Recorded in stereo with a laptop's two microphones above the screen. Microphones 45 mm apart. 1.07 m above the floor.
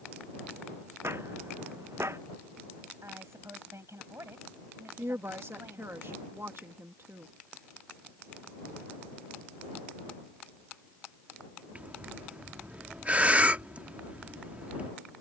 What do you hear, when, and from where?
1.0 s footsteps: 65° right (ahead or behind); by 2.2 s 75° right (ahead or behind)
3.0 s a woman speaking: 85° right
5.0 s a woman speaking: 65° right (ahead or behind)
11.8 s breathing: 30° right (ahead or behind)